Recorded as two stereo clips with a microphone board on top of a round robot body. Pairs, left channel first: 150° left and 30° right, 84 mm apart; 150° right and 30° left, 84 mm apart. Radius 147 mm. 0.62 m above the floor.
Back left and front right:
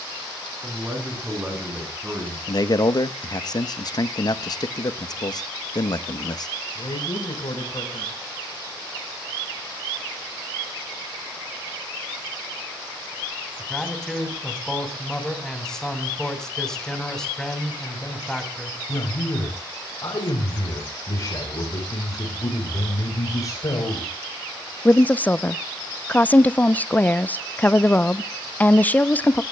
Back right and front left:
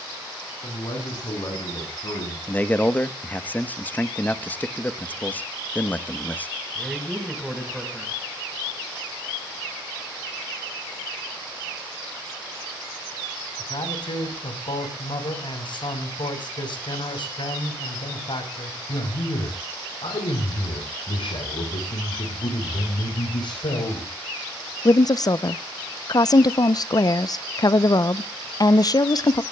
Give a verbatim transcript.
When they get older, they have sense and strength enough to stick to their principles, then let them enlist. Very good, recording partner. The attitude of both mother and son towards this generous friend and benefactor. Now here, I am here. The shadow of the things that would have been may be dispelled. Ribbons of silver, crossing to form squares, cover the robe, and the shield was composed.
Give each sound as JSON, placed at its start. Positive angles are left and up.
{"t": 0.6, "sound": "a man speaking", "azimuth_deg": -105, "distance_m": 7.5}
{"t": 2.5, "sound": "a man speaking", "azimuth_deg": 150, "distance_m": 1.0}
{"t": 6.8, "sound": "a man speaking", "azimuth_deg": 120, "distance_m": 4.5}
{"t": 13.6, "sound": "a man speaking", "azimuth_deg": -130, "distance_m": 3.5}
{"t": 18.9, "sound": "a man speaking", "azimuth_deg": -165, "distance_m": 3.5}
{"t": 24.9, "sound": "a woman speaking", "azimuth_deg": -150, "distance_m": 0.7}